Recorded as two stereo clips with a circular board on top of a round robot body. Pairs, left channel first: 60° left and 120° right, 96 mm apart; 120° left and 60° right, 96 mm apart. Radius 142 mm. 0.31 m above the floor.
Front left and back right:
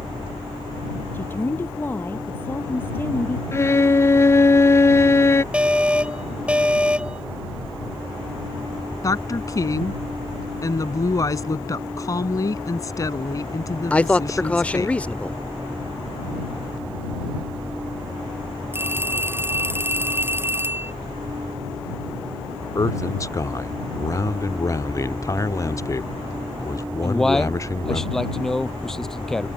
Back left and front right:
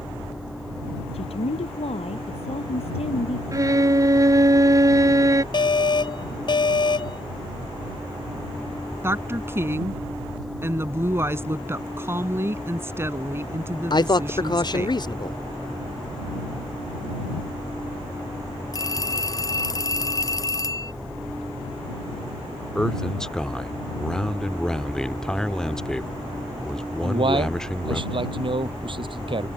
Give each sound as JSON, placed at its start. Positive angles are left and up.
{"t": 1.1, "sound": "a woman speaking", "azimuth_deg": 130}
{"t": 3.5, "sound": "a violin", "azimuth_deg": -5}
{"t": 5.5, "sound": "an alarm", "azimuth_deg": 160}
{"t": 9.0, "sound": "a woman speaking", "azimuth_deg": 5}
{"t": 13.9, "sound": "a man speaking", "azimuth_deg": 135}
{"t": 18.7, "sound": "a phone ringing", "azimuth_deg": 170}
{"t": 22.8, "sound": "a man speaking", "azimuth_deg": 40}
{"t": 27.0, "sound": "a man speaking", "azimuth_deg": -25}